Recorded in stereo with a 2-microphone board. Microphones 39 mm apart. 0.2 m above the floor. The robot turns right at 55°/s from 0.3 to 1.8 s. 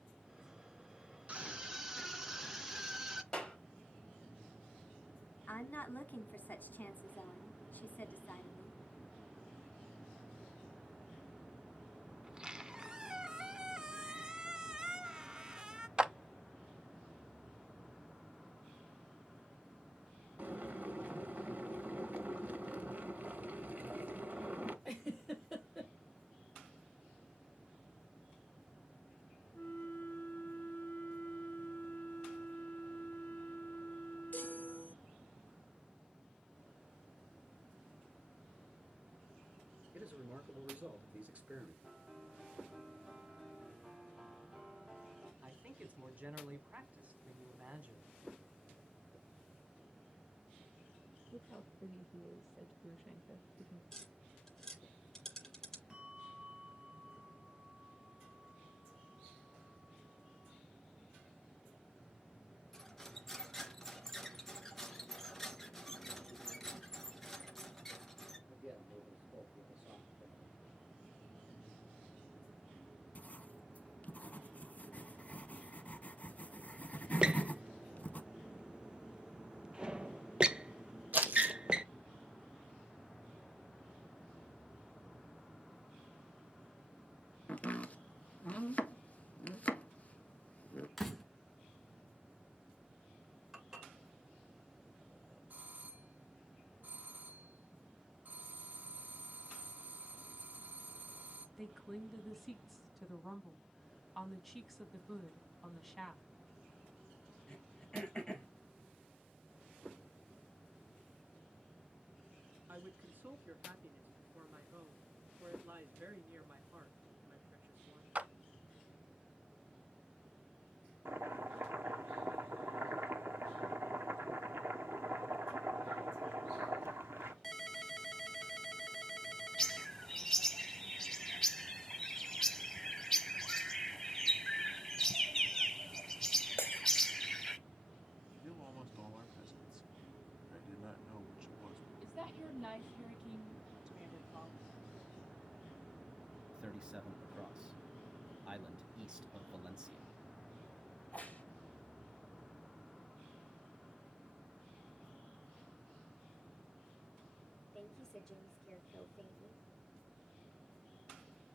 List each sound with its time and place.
1.3 s a scream: 35° right (ahead or behind), 2.5 m; by 3.2 s 10° right (ahead or behind), 2.5 m
3.3 s a clap: 15° left (ahead or behind), 5 m
5.5 s a woman speaking: 45° left (ahead or behind), 1.5 m
12.2 s a squeak: 20° right (ahead or behind), 0.6 m
16.0 s a clap: 20° right (ahead or behind), 0.8 m
20.4 s boiling: 45° right (ahead or behind), 1.9 m
24.9 s a giggle: 5° right (ahead or behind), 5 m
29.5 s a flute: 45° left (ahead or behind), 1.5 m
34.3 s a chime: 45° left (ahead or behind), 1.8 m
39.9 s a man speaking: 40° right (ahead or behind), 3 m
41.8 s a piano: 15° right (ahead or behind), 6.5 m
45.4 s a man speaking: 35° right (ahead or behind), 1.7 m
51.3 s a woman speaking: 5° right (ahead or behind), 6 m
53.9 s tapping: 10° left (ahead or behind), 7 m
55.9 s a bell: 20° right (ahead or behind), 3.5 m
62.7 s cutlery clinking: 10° left (ahead or behind), 2 m
68.5 s a man speaking: 15° right (ahead or behind), 5.5 m
73.2 s writing: 40° left (ahead or behind), 1.1 m
77.2 s a squeak: 25° right (ahead or behind), 0.6 m
81.1 s crumpling: 45° right (ahead or behind), 2 m
87.5 s chopping: 35° left (ahead or behind), 1.3 m
91.0 s a door slam: 5° left (ahead or behind), 2 m
93.5 s dishes clattering: 10° right (ahead or behind), 6.5 m
95.5 s a doorbell: 50° right (ahead or behind), 2 m
101.6 s a woman speaking: centre (ahead or behind), 1.7 m
107.5 s throat clearing: 20° left (ahead or behind), 5 m
112.7 s a woman speaking: 55° right (ahead or behind), 1.9 m
118.2 s a clap: 40° right (ahead or behind), 1.2 m
121.0 s chopping: 80° right, 1.2 m
127.4 s a ringtone: 10° left (ahead or behind), 0.6 m
129.6 s a bird: 15° left (ahead or behind), 1.1 m
136.6 s breaking glass: 75° left (ahead or behind), 2.5 m
138.4 s a man speaking: 25° right (ahead or behind), 1.0 m
142.0 s a woman speaking: 20° right (ahead or behind), 4.5 m
146.5 s a man speaking: 20° right (ahead or behind), 1.0 m
151.0 s a crack: 35° left (ahead or behind), 3.5 m
157.7 s a woman speaking: 10° left (ahead or behind), 6 m